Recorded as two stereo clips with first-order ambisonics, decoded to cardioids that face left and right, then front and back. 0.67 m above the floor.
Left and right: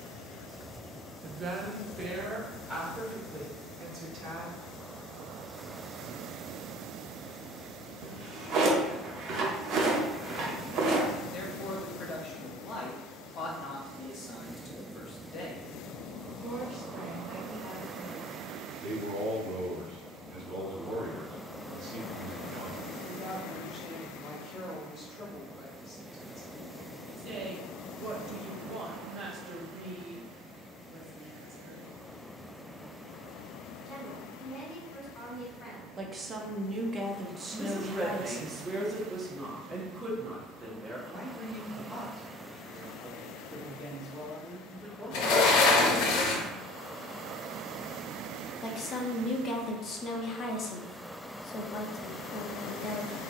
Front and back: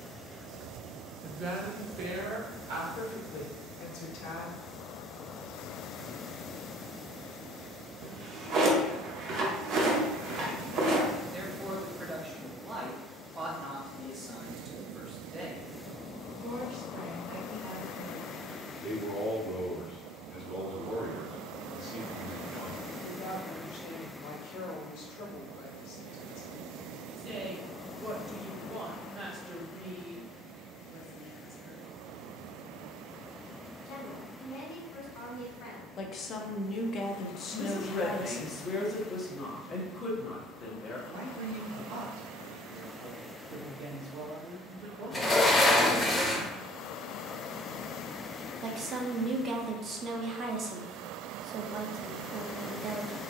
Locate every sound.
1.2 s a woman speaking: 120° right, 0.6 m; by 2.8 s 175° right, 1.7 m
2.9 s a woman speaking: 20° right, 1.2 m
8.0 s a drawer: 135° right, 0.8 m
11.3 s a man speaking: 115° left, 0.8 m
16.4 s a woman speaking: 155° right, 1.9 m
18.7 s a man speaking: 65° right, 1.7 m
23.0 s a woman speaking: 20° left, 1.5 m
27.2 s a woman speaking: 125° right, 0.9 m
33.9 s a woman speaking: 30° left, 1.8 m
36.0 s a woman speaking: 30° right, 0.6 m
37.5 s a woman speaking: 35° right, 0.9 m
41.1 s a man speaking: 170° left, 1.3 m
45.1 s a sliding door: 80° left, 0.8 m
48.6 s a woman speaking: 135° left, 0.6 m